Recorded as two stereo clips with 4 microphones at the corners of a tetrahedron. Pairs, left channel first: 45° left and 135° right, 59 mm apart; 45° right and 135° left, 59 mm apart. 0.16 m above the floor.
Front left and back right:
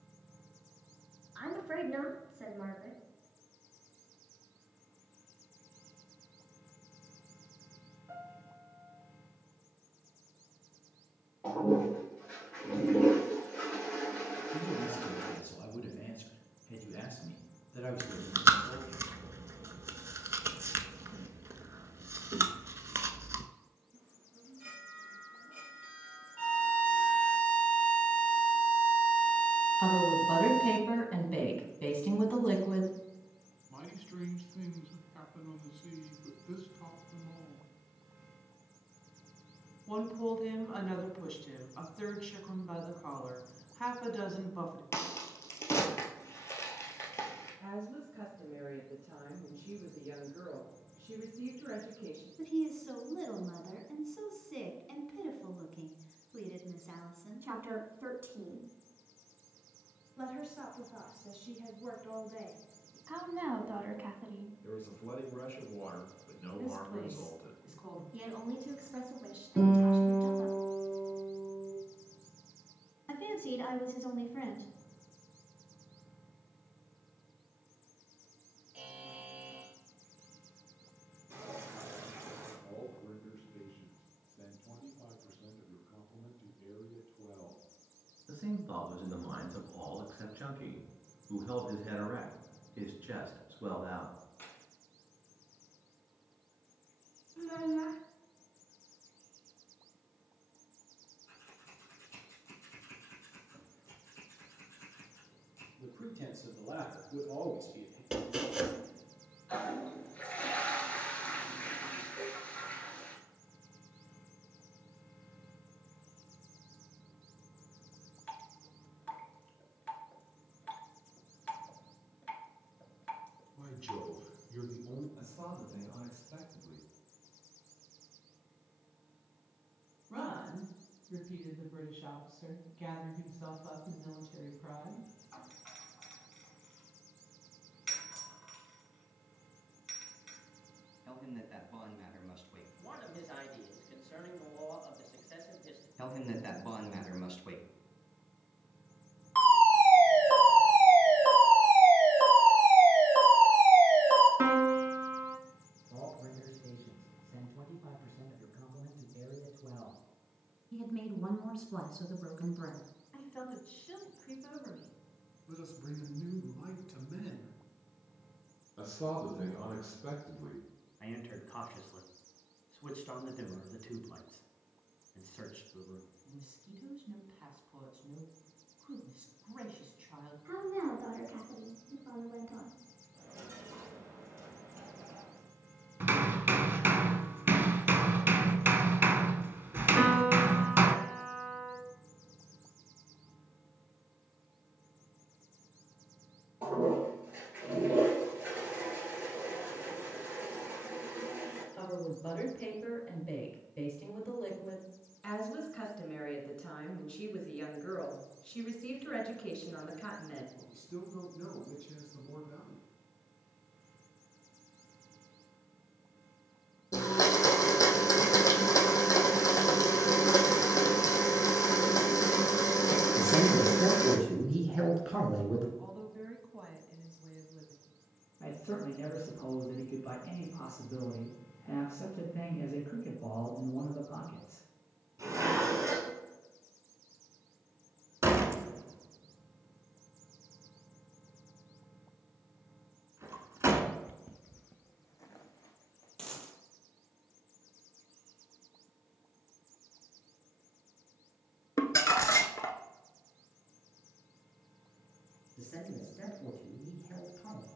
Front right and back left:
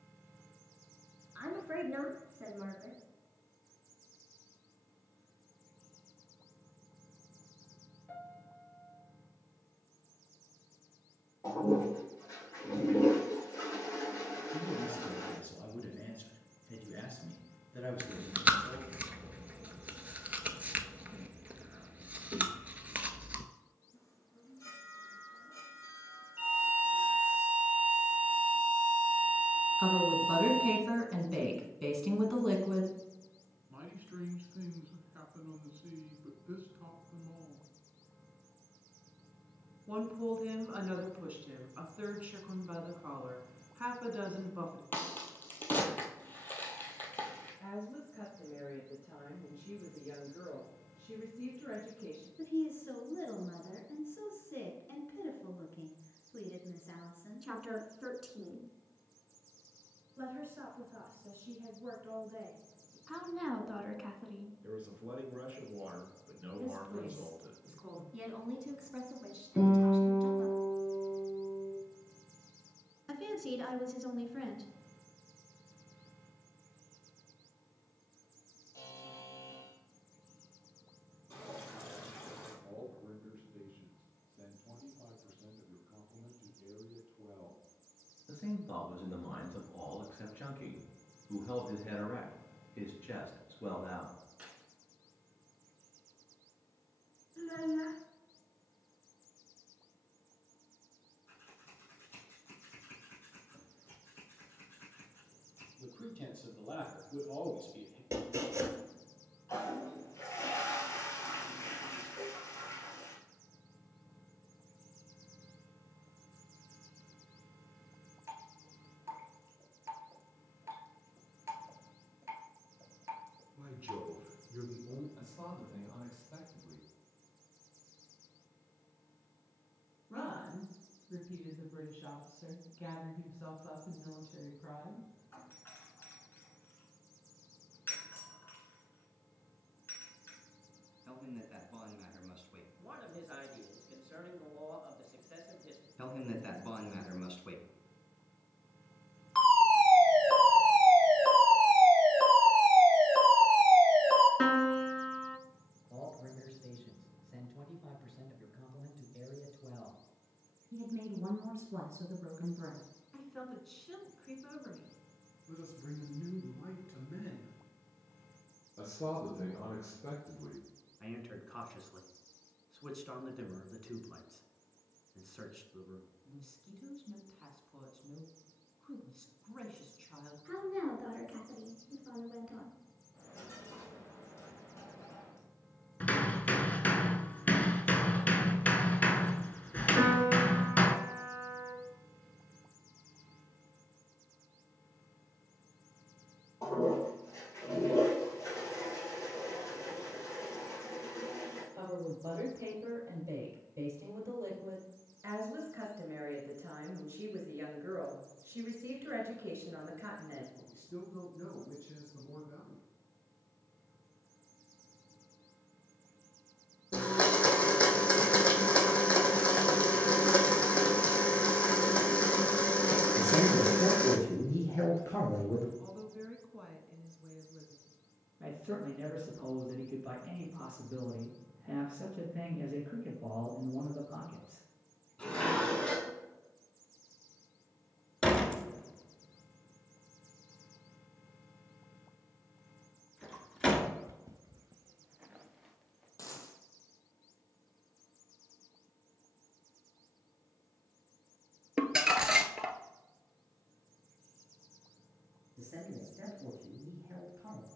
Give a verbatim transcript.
I'm afraid not, said Margaret. You were listening, Hazel. I would have answered, had you asked me, that I was waiting for the gold cake. Cover with buttered paper and bake, basting with the liquid. Mighty strange things happen on the sea, but this topped them all. One pulled him, another pushed him, a third shook him by the collar, half a dozen buffeted. As was customary at the time when she was a young girl, she received her education. But he is so little, Mother, and so sick and pitiful looking, pleaded Miss Allison. Chapter thirteen. Let her sup with us, as she has worked all day. How now, daughter Kathleen? There was a flooding rush of water, but no this harm resulted. Is called. He had only to express a wish, and Natasha would jump up. I fancied I was his only friend. All perimeter stations, send twenty-five percent of your complement to Area twelve. The same thought was in the minds of all except Chunky, who held his head erect, his chest swelled out. La la. The pretense of the latter would always be a By Jove, you're the only... I saw the thing unexpectedly. Run, repeated the British officer, gathering himself up in military pride. Tell him that that bond matter must wait. One of his ideas concerning the law of the successive district. Tell him that that bond matter must wait. All perimeter stations, send twenty-five percent of your complement to Area twelve. He had made one more splash with a broken bread. I felt a chill creep over me. Let us bring a new light to men. I saw the thing unexpectedly. I entered cautiously, switched on the dimmer of the tube lights, and searched the room. Mosquitoes, no passports, no... Goodness gracious, child. How now, daughter Kathleen? The father went on. Cover with buttered paper and bake, basting with the liquid. As was customary at the time when she was a young girl, she received her education on the continent. But we still don't know which has the more value. The same a step or two, he held parley with... Although very quiet in his way of living. I'd certainly never supposed that he could by any possibility have such a thing as a cricket ball in one of the pockets. Descending a step or two, he held parley.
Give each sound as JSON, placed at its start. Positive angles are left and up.
{"t": 1.4, "sound": "a woman speaking", "azimuth_deg": 150, "distance_m": 1.3}
{"t": 8.1, "sound": "a piano", "azimuth_deg": -110, "distance_m": 1.2}
{"t": 11.4, "sound": "a toilet flushing", "azimuth_deg": -30, "distance_m": 3.0}
{"t": 14.5, "sound": "a man speaking", "azimuth_deg": 5, "distance_m": 2.0}
{"t": 18.0, "sound": "chewing", "azimuth_deg": -165, "distance_m": 0.5}
{"t": 23.9, "sound": "a chime", "azimuth_deg": -70, "distance_m": 3.0}
{"t": 26.4, "sound": "a violin", "azimuth_deg": 90, "distance_m": 0.8}
{"t": 29.8, "sound": "a woman speaking", "azimuth_deg": 40, "distance_m": 1.6}
{"t": 33.7, "sound": "a man speaking", "azimuth_deg": 140, "distance_m": 1.2}
{"t": 39.9, "sound": "a woman speaking", "azimuth_deg": 115, "distance_m": 1.4}
{"t": 44.9, "sound": "a crack", "azimuth_deg": 10, "distance_m": 1.3}
{"t": 47.6, "sound": "a woman speaking", "azimuth_deg": -80, "distance_m": 2.0}
{"t": 52.4, "sound": "a woman speaking", "azimuth_deg": -40, "distance_m": 1.6}
{"t": 57.4, "sound": "a woman speaking", "azimuth_deg": -140, "distance_m": 1.3}
{"t": 60.2, "sound": "a woman speaking", "azimuth_deg": 145, "distance_m": 1.7}
{"t": 63.1, "sound": "a woman speaking", "azimuth_deg": -135, "distance_m": 1.1}
{"t": 64.6, "sound": "a man speaking", "azimuth_deg": 80, "distance_m": 1.7}
{"t": 66.5, "sound": "a woman speaking", "azimuth_deg": 170, "distance_m": 1.6}
{"t": 68.1, "sound": "a woman speaking", "azimuth_deg": -160, "distance_m": 1.3}
{"t": 69.6, "sound": "a guitar", "azimuth_deg": -15, "distance_m": 2.0}
{"t": 73.1, "sound": "a woman speaking", "azimuth_deg": 45, "distance_m": 1.2}
{"t": 78.7, "sound": "a buzzer", "azimuth_deg": -70, "distance_m": 1.1}
{"t": 81.3, "sound": "dripping", "azimuth_deg": -85, "distance_m": 3.0}
{"t": 82.6, "sound": "a man speaking", "azimuth_deg": 65, "distance_m": 2.5}
{"t": 88.3, "sound": "a man speaking", "azimuth_deg": -85, "distance_m": 2.0}
{"t": 94.4, "sound": "keys jangling", "azimuth_deg": 70, "distance_m": 1.4}
{"t": 97.4, "sound": "a child speaking", "azimuth_deg": -10, "distance_m": 0.9}
{"t": 101.3, "sound": "scissors", "azimuth_deg": 10, "distance_m": 2.5}
{"t": 105.8, "sound": "a man speaking", "azimuth_deg": -105, "distance_m": 3.0}
{"t": 108.1, "sound": "chopping", "azimuth_deg": 145, "distance_m": 1.2}
{"t": 109.5, "sound": "a toilet flushing", "azimuth_deg": -20, "distance_m": 1.2}
{"t": 112.2, "sound": "a cowbell", "azimuth_deg": -75, "distance_m": 3.0}
{"t": 118.3, "sound": "dripping", "azimuth_deg": 105, "distance_m": 1.4}
{"t": 123.6, "sound": "a man speaking", "azimuth_deg": 145, "distance_m": 1.5}
{"t": 125.2, "sound": "a man speaking", "azimuth_deg": -95, "distance_m": 3.5}
{"t": 130.1, "sound": "a woman speaking", "azimuth_deg": -25, "distance_m": 1.9}
{"t": 135.3, "sound": "a doorbell", "azimuth_deg": -45, "distance_m": 2.0}
{"t": 141.1, "sound": "a man speaking", "azimuth_deg": 175, "distance_m": 1.0}
{"t": 142.8, "sound": "a man speaking", "azimuth_deg": 100, "distance_m": 1.3}
{"t": 146.0, "sound": "a man speaking", "azimuth_deg": -10, "distance_m": 1.1}
{"t": 149.3, "sound": "a fire alarm", "azimuth_deg": 25, "distance_m": 2.5}
{"t": 154.4, "sound": "a piano", "azimuth_deg": -120, "distance_m": 0.6}
{"t": 155.9, "sound": "a man speaking", "azimuth_deg": -120, "distance_m": 2.0}
{"t": 160.7, "sound": "a woman speaking", "azimuth_deg": 120, "distance_m": 2.5}
{"t": 163.1, "sound": "a woman speaking", "azimuth_deg": 40, "distance_m": 1.0}
{"t": 165.5, "sound": "a man speaking", "azimuth_deg": -50, "distance_m": 1.9}
{"t": 168.8, "sound": "a man speaking", "azimuth_deg": -40, "distance_m": 2.0}
{"t": 171.0, "sound": "a man speaking", "azimuth_deg": 40, "distance_m": 1.1}
{"t": 176.2, "sound": "a woman speaking", "azimuth_deg": -115, "distance_m": 1.5}
{"t": 180.4, "sound": "a woman speaking", "azimuth_deg": -140, "distance_m": 1.5}
{"t": 183.1, "sound": "a dropped coin", "azimuth_deg": -90, "distance_m": 2.5}
{"t": 186.0, "sound": "hammering", "azimuth_deg": -95, "distance_m": 0.5}
{"t": 190.0, "sound": "a piano", "azimuth_deg": 155, "distance_m": 1.3}
{"t": 196.6, "sound": "a toilet flushing", "azimuth_deg": -75, "distance_m": 2.5}
{"t": 201.7, "sound": "a woman speaking", "azimuth_deg": 105, "distance_m": 2.5}
{"t": 205.2, "sound": "a woman speaking", "azimuth_deg": 110, "distance_m": 2.5}
{"t": 210.5, "sound": "a man speaking", "azimuth_deg": -30, "distance_m": 2.0}
{"t": 216.9, "sound": "a blender", "azimuth_deg": 25, "distance_m": 1.0}
{"t": 223.2, "sound": "a man speaking", "azimuth_deg": -60, "distance_m": 2.5}
{"t": 225.8, "sound": "a woman speaking", "azimuth_deg": -155, "distance_m": 1.0}
{"t": 228.4, "sound": "a man speaking", "azimuth_deg": 65, "distance_m": 2.5}
{"t": 235.2, "sound": "dishes clattering", "azimuth_deg": -110, "distance_m": 3.0}
{"t": 238.2, "sound": "a door slam", "azimuth_deg": -115, "distance_m": 1.3}
{"t": 243.9, "sound": "footsteps", "azimuth_deg": 160, "distance_m": 1.1}
{"t": 246.2, "sound": "a dropped coin", "azimuth_deg": -30, "distance_m": 1.3}
{"t": 251.8, "sound": "crumpling", "azimuth_deg": 60, "distance_m": 0.7}
{"t": 255.6, "sound": "a man speaking", "azimuth_deg": 110, "distance_m": 2.5}